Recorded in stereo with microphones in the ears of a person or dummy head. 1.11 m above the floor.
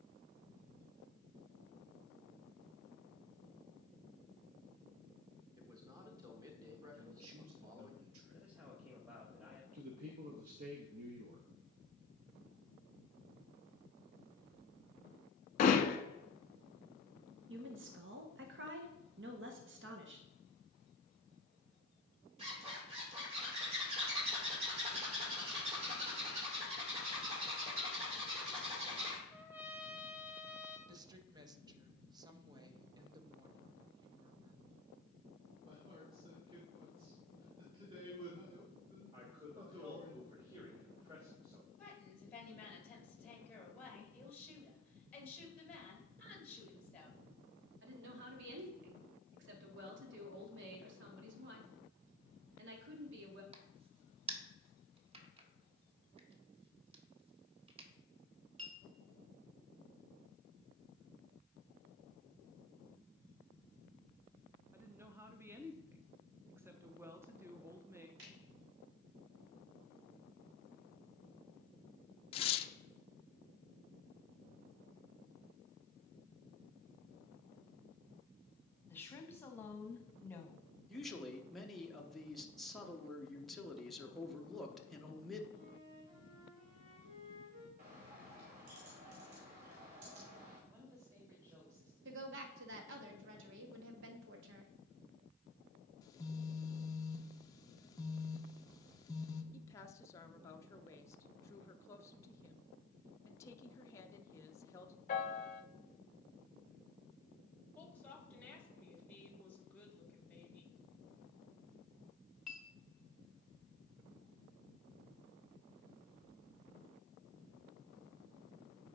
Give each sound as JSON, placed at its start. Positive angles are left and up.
{"t": 5.6, "sound": "a man speaking", "side_deg": -20, "distance_m": 1.2}
{"t": 6.9, "sound": "a man speaking", "side_deg": -85, "distance_m": 1.6}
{"t": 8.3, "sound": "a man speaking", "side_deg": -5, "distance_m": 1.1}
{"t": 9.7, "sound": "a man speaking", "side_deg": -55, "distance_m": 0.8}
{"t": 15.6, "sound": "hammering", "side_deg": 50, "distance_m": 1.2}
{"t": 17.5, "sound": "a woman speaking", "side_deg": -55, "distance_m": 1.1}
{"t": 22.4, "sound": "a zipper", "side_deg": -30, "distance_m": 4.0}
{"t": 29.3, "sound": "a trumpet", "side_deg": -10, "distance_m": 0.7}
{"t": 30.9, "sound": "a woman speaking", "side_deg": -20, "distance_m": 1.1}
{"t": 35.7, "sound": "a man speaking", "side_deg": -30, "distance_m": 2.0}
{"t": 39.1, "sound": "a man speaking", "side_deg": -25, "distance_m": 1.7}
{"t": 41.8, "sound": "a woman speaking", "side_deg": 15, "distance_m": 4.0}
{"t": 47.8, "sound": "a woman speaking", "side_deg": -70, "distance_m": 1.8}
{"t": 53.5, "sound": "a crack", "side_deg": -30, "distance_m": 1.1}
{"t": 58.6, "sound": "a clink", "side_deg": -40, "distance_m": 1.9}
{"t": 64.7, "sound": "a woman speaking", "side_deg": -10, "distance_m": 0.6}
{"t": 68.2, "sound": "a finger snap", "side_deg": -75, "distance_m": 4.0}
{"t": 72.3, "sound": "tearing paper", "side_deg": 35, "distance_m": 0.6}
{"t": 78.9, "sound": "a woman speaking", "side_deg": 15, "distance_m": 1.0}
{"t": 80.9, "sound": "a man speaking", "side_deg": 5, "distance_m": 0.9}
{"t": 85.5, "sound": "a flute", "side_deg": -60, "distance_m": 4.0}
{"t": 87.8, "sound": "a bird", "side_deg": -45, "distance_m": 1.5}
{"t": 90.7, "sound": "a woman speaking", "side_deg": -20, "distance_m": 3.0}
{"t": 92.0, "sound": "a woman speaking", "side_deg": -75, "distance_m": 1.3}
{"t": 96.0, "sound": "a phone buzzing", "side_deg": 25, "distance_m": 0.7}
{"t": 99.5, "sound": "a woman speaking", "side_deg": 20, "distance_m": 0.7}
{"t": 105.1, "sound": "a piano", "side_deg": 40, "distance_m": 0.8}
{"t": 107.8, "sound": "a woman speaking", "side_deg": 15, "distance_m": 2.0}
{"t": 112.5, "sound": "a clink", "side_deg": -5, "distance_m": 1.1}